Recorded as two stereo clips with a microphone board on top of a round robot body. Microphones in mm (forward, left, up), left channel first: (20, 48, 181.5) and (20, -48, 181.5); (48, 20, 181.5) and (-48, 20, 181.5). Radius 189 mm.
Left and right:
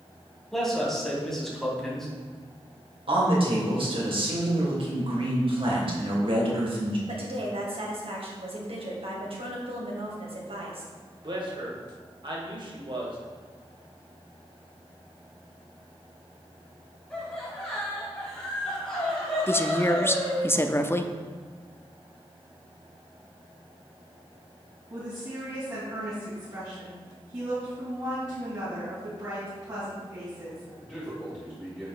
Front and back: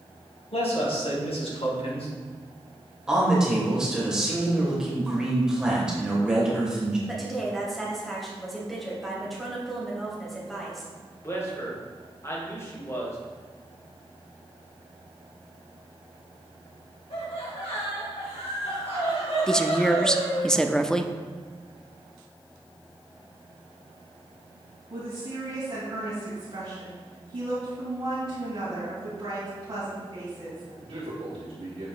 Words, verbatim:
Bless us, said Missus Clubkins. On the table stood a singular-looking green plant in a red earthen jar. But today that satisfaction was embittered by Matrona Filamenovna's advice. Bless her. I knew she was. These are yours, he said roughly. With a serious and earnest expression, he looked from one to another of the bright, pleasant faces. Difficulties begin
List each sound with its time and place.
0.5 s a man speaking: 5° left, 3.5 m
3.1 s a man speaking: 100° right, 3 m
7.1 s a woman speaking: 90° right, 2.5 m
11.2 s a man speaking: 60° right, 3 m
17.1 s laughter: 10° left, 3 m
19.5 s a woman speaking: 75° left, 0.9 m
24.9 s a woman speaking: 135° right, 4 m
30.8 s a man speaking: 165° right, 2.5 m